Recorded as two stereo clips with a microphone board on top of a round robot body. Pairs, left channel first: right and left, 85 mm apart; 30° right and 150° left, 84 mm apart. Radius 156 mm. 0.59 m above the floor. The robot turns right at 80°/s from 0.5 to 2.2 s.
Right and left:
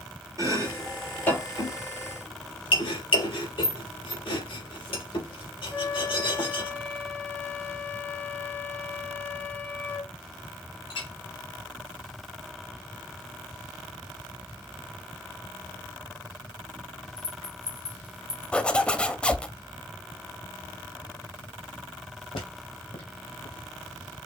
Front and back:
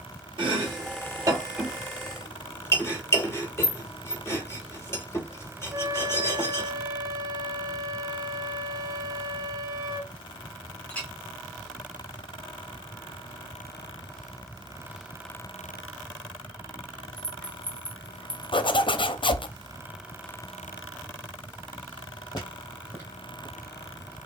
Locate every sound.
0.4 s chopping: 135° left, 4 m; by 6.7 s 90° right, 4 m
5.7 s a flute: 160° right, 1.5 m
10.9 s a clink: 105° right, 2.5 m
17.2 s a rattle: 105° right, 2.5 m
18.5 s a zipper: 15° right, 0.7 m
22.3 s footsteps: 80° right, 1.4 m; by 24.2 s 105° right, 4 m